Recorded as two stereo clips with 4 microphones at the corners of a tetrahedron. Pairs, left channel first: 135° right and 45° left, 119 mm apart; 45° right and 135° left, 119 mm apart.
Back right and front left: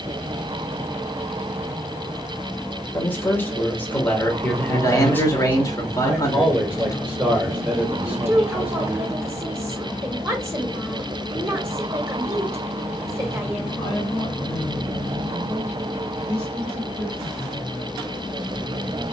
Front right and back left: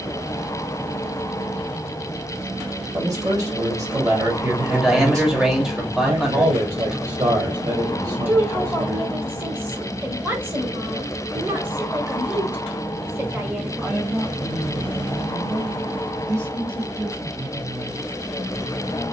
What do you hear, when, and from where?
2.9 s a man speaking: 165° left, 1.3 m
4.7 s a man speaking: 145° right, 1.0 m
6.0 s a man speaking: 120° left, 1.2 m
8.0 s a woman speaking: 90° left, 1.0 m
13.8 s a woman speaking: 175° right, 2 m